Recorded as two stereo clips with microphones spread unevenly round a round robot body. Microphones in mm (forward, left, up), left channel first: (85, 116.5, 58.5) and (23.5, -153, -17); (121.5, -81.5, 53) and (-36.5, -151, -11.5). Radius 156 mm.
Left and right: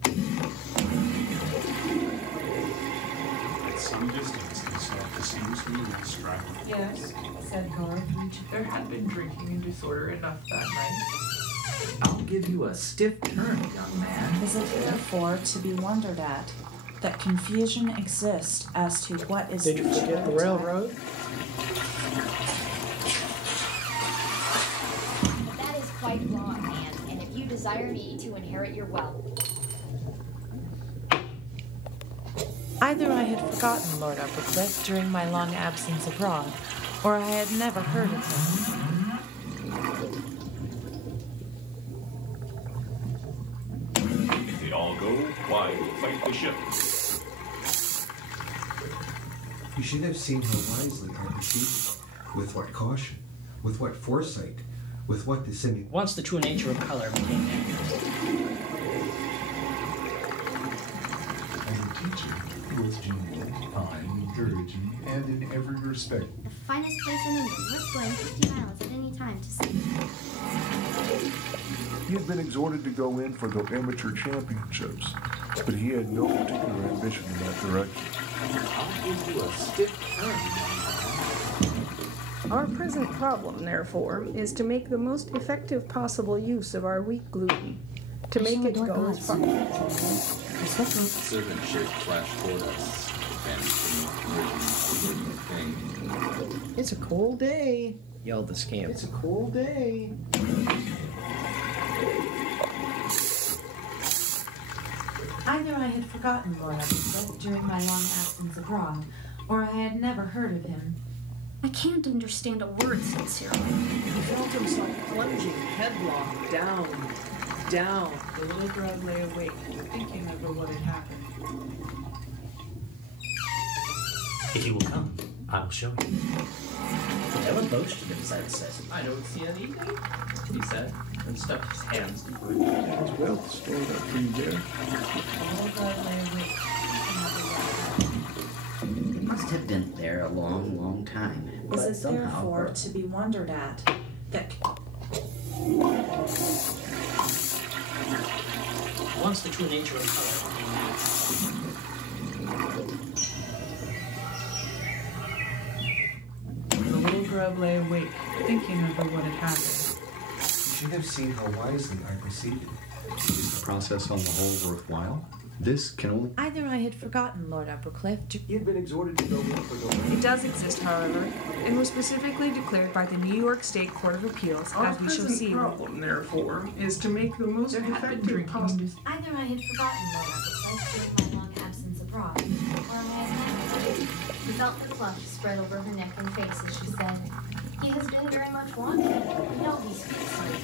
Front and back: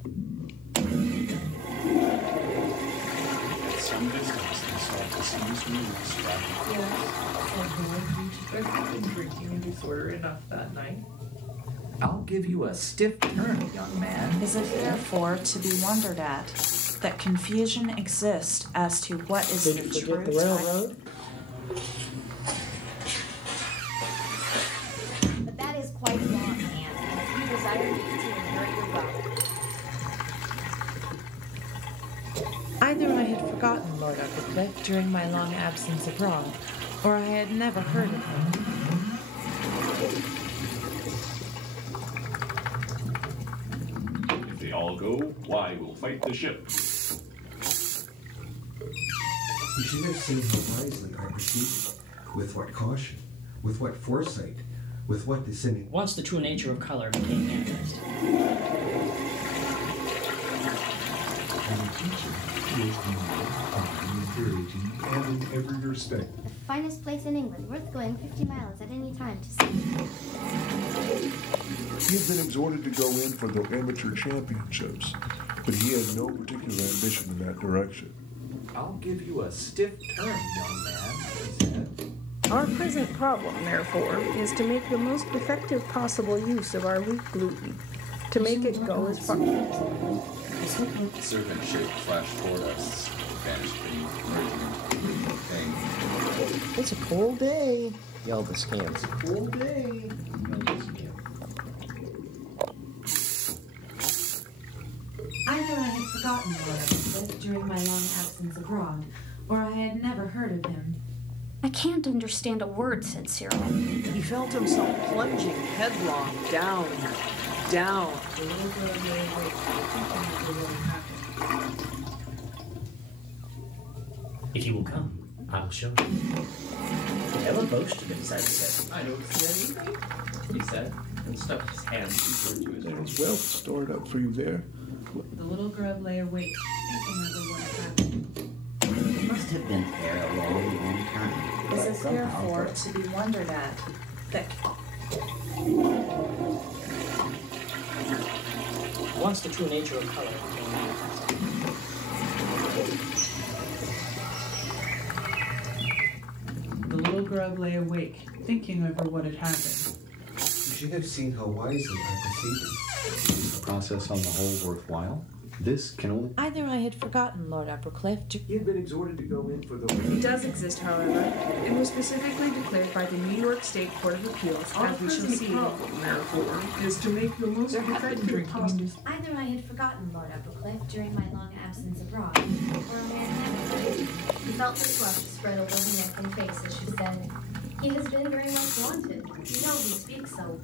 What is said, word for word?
Some business consult to see this rules right. Yes, said Boyd. There had been drinking and disorder enough that night. I'll give you a stiff turn, young man. Is it therefore to be wondered at that confusion exists as to what is Did the you forget the railroad? But that is quite wrong, Anne, and if you desire me to inherit your wealth. Either I had forgotten Lord Uppercliff during my long absence abroad, or I had never heard of him. If they all go, why, we'll fight the ship. You should have seen how wisely I proceeded. With what caution, with what foresight, with what discerning. What's the true nature of color between natures? As a teacher, he is humble, kind, encouraging, and in every respect. The finest place in England, worth going fifty miles at any time to see. He had been exhorted to go in for the amateur championships, but he had no particular ambition in that direction. I'll give you a stiff turn, young man. Our present problem, therefore, is to make the most effective possible use of our wheat gluten, to make it go as far. The servant ship flashed toward us, vanishing, emerging, thing. It's a cold day, yelled the scamp. It's a cold day. Either I had forgotten Lord Uppercliff during my long absence abroad, or I had never heard of him. I can't understand a word, said Cyril. He felt himself plunging headlong down, down. The little girl lay awake, thinking over what had happened. If you will come, I'll show you. Never boasted himself, said. I don't see anything, he said, and stuck his hand through the door. There's wealth stored up for you there. The little girl lay awake, thinking over what happened. He must have been there a long, long time. Is it therefore to be wondered at that... What's the true nature of color? The little girl lay awake, thinking over what had happened. You should have seen how wisely I proceeded. Is the process on the whole worthwhile? This can only... Either I had forgotten Lord Uppercliff to... He had been exhorted to go in for the... It does exist, however. It was specifically declared by the New York State Court of Appeals, Our as we shall see. Our problem, therefore, is to make the most effective drinking... Either I had forgotten Lord Uppercliff during my long absence abroad, or I had never... He felt the flush spread over her neck and face as she said, he has been very much wanted. You know he speaks so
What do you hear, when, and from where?
3.6 s a man speaking: 135° right, 2 m
6.6 s a woman speaking: 80° left, 3.5 m
8.5 s a woman speaking: 60° left, 3.5 m
12.0 s a man speaking: 160° right, 1.5 m
14.4 s a woman speaking: 115° right, 1.1 m
19.6 s a man speaking: 45° right, 1.1 m
21.1 s footsteps: 90° right, 1.7 m; by 25.4 s 90° left, 3 m
25.5 s a woman speaking: 155° left, 1.1 m
29.4 s a dropped coin: 175° right, 0.6 m
32.8 s a woman speaking: 20° right, 0.9 m
37.7 s an alarm: 65° left, 2.5 m
44.5 s a man speaking: 115° left, 1.8 m
49.8 s a man speaking: 50° left, 2.5 m
55.9 s a man speaking: 175° left, 1.2 m
61.7 s a man speaking: 95° left, 3 m
66.5 s a woman speaking: 130° left, 0.9 m
72.1 s a man speaking: 30° right, 0.9 m
78.7 s a man speaking: 170° left, 1.7 m
82.5 s a woman speaking: 75° right, 0.6 m
88.4 s a woman speaking: 50° left, 0.8 m
91.2 s a man speaking: 160° right, 2 m
96.8 s a man speaking: 120° right, 0.6 m
98.9 s a man speaking: 75° left, 1.7 m
105.5 s a woman speaking: 75° left, 3 m
111.6 s a woman speaking: 80° right, 1.2 m
114.1 s a woman speaking: 95° right, 1.0 m
118.3 s a woman speaking: 60° left, 2.5 m
124.5 s a man speaking: 55° left, 2 m
127.3 s a man speaking: 155° right, 1.2 m
128.9 s a woman speaking: 50° left, 2 m
132.8 s a man speaking: 145° right, 0.8 m
135.3 s a woman speaking: 95° left, 3 m
139.1 s a man speaking: 140° left, 1.4 m
141.7 s a woman speaking: 160° right, 2 m
144.6 s a pop: 80° left, 3.5 m
149.2 s a man speaking: 120° right, 2.0 m
153.2 s a bird: 175° right, 2.0 m
156.8 s a woman speaking: 120° left, 1.3 m
160.7 s a man speaking: 110° left, 2 m
163.4 s a man speaking: 130° left, 1.0 m
166.4 s a woman speaking: 140° right, 0.8 m
168.5 s a man speaking: 70° left, 2.5 m
170.1 s a woman speaking: 50° left, 0.8 m
174.7 s a woman speaking: 40° left, 1.9 m
177.7 s a woman speaking: 125° right, 1.9 m
179.1 s a woman speaking: 85° left, 3.5 m
184.5 s a woman speaking: 65° left, 3.5 m